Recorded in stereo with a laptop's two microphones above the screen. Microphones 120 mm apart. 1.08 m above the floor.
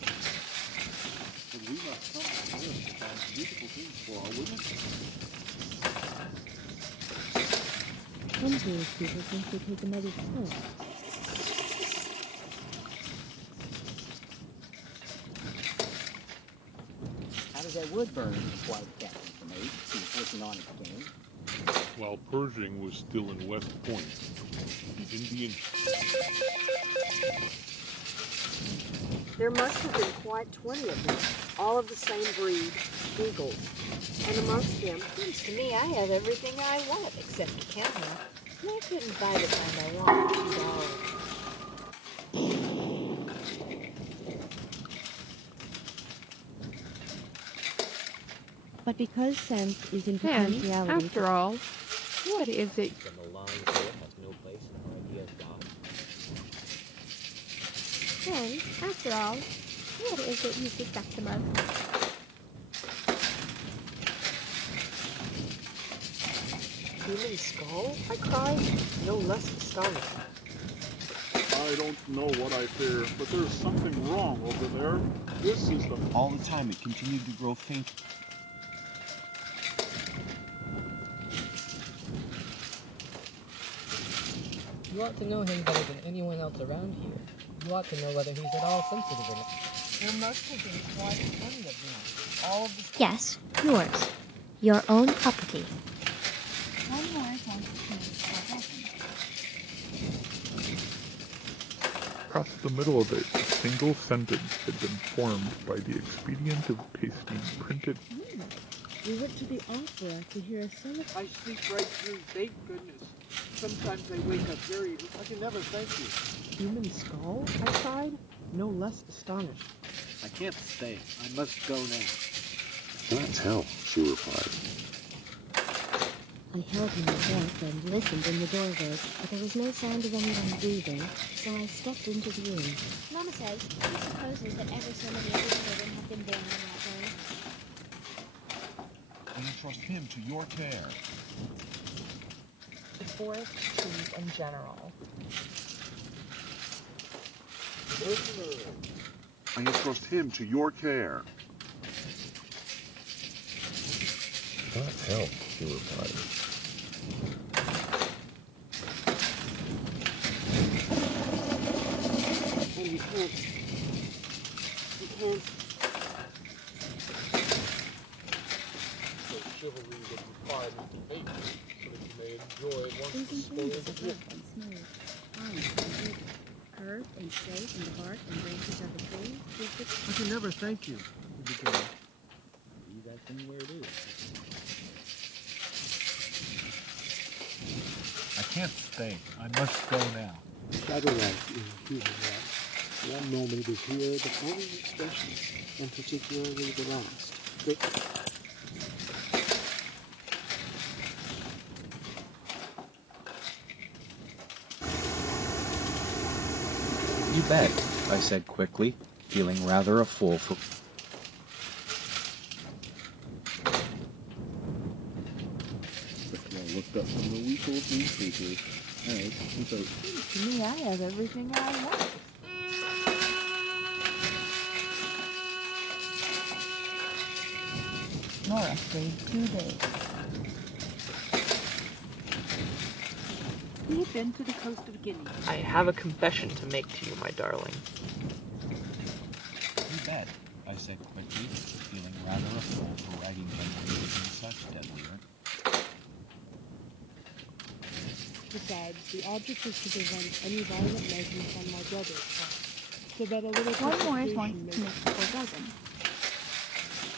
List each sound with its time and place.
1.5 s a man speaking: 70° right (ahead or behind)
8.4 s a woman speaking: 65° right (ahead or behind)
10.8 s a bird: 80° right
17.5 s a man speaking: 35° left (ahead or behind)
22.0 s a man speaking: 60° right (ahead or behind)
25.7 s a phone ringing: 70° right (ahead or behind)
29.4 s a woman speaking: 15° left (ahead or behind)
35.2 s a woman speaking: 70° left (ahead or behind)
40.0 s knocking: 30° right (ahead or behind)
42.3 s an explosion: 40° left (ahead or behind)
48.9 s a woman speaking: 75° right (ahead or behind)
50.2 s a woman speaking: 10° left (ahead or behind)
53.0 s a man speaking: 55° left (ahead or behind)
58.3 s a woman speaking: 20° left (ahead or behind)
67.1 s a woman speaking: 25° right (ahead or behind)
71.5 s a man speaking: 35° right (ahead or behind)
76.1 s a man speaking: 75° right (ahead or behind)
78.0 s a flute: 80° left
84.9 s a man speaking: 60° left (ahead or behind)
88.4 s a chime: 60° left (ahead or behind)
90.0 s a woman speaking: 50° right (ahead or behind)
93.0 s a woman speaking: 5° left (ahead or behind)
96.9 s a woman speaking: 85° left
102.3 s a man speaking: 20° right (ahead or behind)
108.1 s a woman speaking: 85° left
111.1 s a woman speaking: 15° left (ahead or behind)
115.2 s a man speaking: 50° right (ahead or behind)
116.6 s a woman speaking: 40° right (ahead or behind)
120.2 s a man speaking: 15° right (ahead or behind)
122.9 s a man speaking: 35° right (ahead or behind)
126.5 s a woman speaking: 45° right (ahead or behind)
133.1 s a woman speaking: 70° right (ahead or behind)
139.4 s a man speaking: 75° right (ahead or behind)
143.0 s a woman speaking: 40° right (ahead or behind)
148.0 s a blender: centre (ahead or behind)
149.6 s a man speaking: 25° right (ahead or behind)
154.6 s a man speaking: 25° right (ahead or behind)
160.9 s boiling: 15° left (ahead or behind)
162.8 s a woman speaking: 60° right (ahead or behind)
169.3 s a man speaking: 55° left (ahead or behind)
173.1 s a woman speaking: 25° right (ahead or behind)
180.1 s a man speaking: 5° left (ahead or behind)
182.8 s a man speaking: 70° left (ahead or behind)
188.4 s a man speaking: 10° right (ahead or behind)
190.8 s a man speaking: 60° left (ahead or behind)
194.4 s a man speaking: 60° left (ahead or behind)
197.8 s a dropped coin: 85° left
204.8 s ticking: 25° left (ahead or behind)
207.3 s a man speaking: 40° right (ahead or behind)
216.3 s a man speaking: 85° right
220.0 s a woman speaking: 55° left (ahead or behind)
222.4 s a violin: 5° right (ahead or behind)
228.5 s a woman speaking: 25° right (ahead or behind)
233.9 s a woman speaking: 15° left (ahead or behind)
235.5 s a woman speaking: 10° left (ahead or behind)
239.9 s a man speaking: 65° right (ahead or behind)
248.5 s a woman speaking: 75° left (ahead or behind)
253.8 s a woman speaking: 10° right (ahead or behind)